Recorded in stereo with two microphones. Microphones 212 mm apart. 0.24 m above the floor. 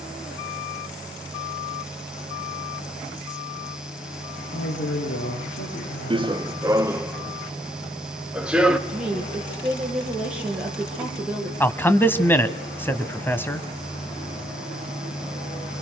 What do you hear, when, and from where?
4.5 s a woman speaking: 75° left (ahead or behind), 9.5 m; by 6.4 s 65° left (ahead or behind), 9.5 m
6.1 s running footsteps: 25° right (ahead or behind), 0.8 m; by 8.8 s 5° right (ahead or behind), 2.5 m
8.9 s a woman speaking: 5° right (ahead or behind), 6.5 m
11.6 s a man speaking: 10° left (ahead or behind), 1.4 m